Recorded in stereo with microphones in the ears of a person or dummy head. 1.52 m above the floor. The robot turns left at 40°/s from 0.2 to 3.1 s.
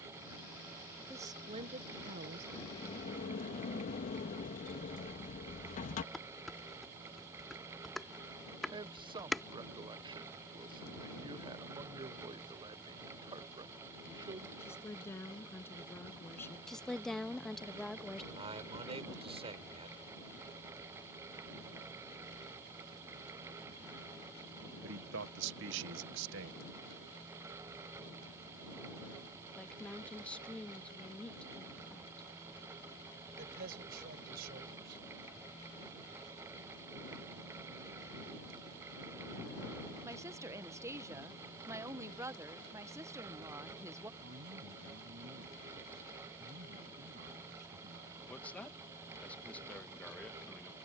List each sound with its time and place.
1.1 s a woman speaking: 15° right; by 2.4 s 65° right
2.5 s a sliding door: 20° left (ahead or behind); by 6.0 s 45° left (ahead or behind)
6.1 s dishes clattering: centre (ahead or behind)
8.7 s a man speaking: 25° right (ahead or behind)
14.6 s a woman speaking: 15° left (ahead or behind)
16.7 s a woman speaking: centre (ahead or behind)
18.3 s a man speaking: 30° right (ahead or behind)
24.8 s a man speaking: 70° right (ahead or behind)
29.6 s a woman speaking: 5° left (ahead or behind)
33.4 s a man speaking: 55° right (ahead or behind)
40.0 s a woman speaking: 15° right (ahead or behind)
44.2 s a man speaking: 55° right (ahead or behind)
48.3 s a man speaking: 10° left (ahead or behind)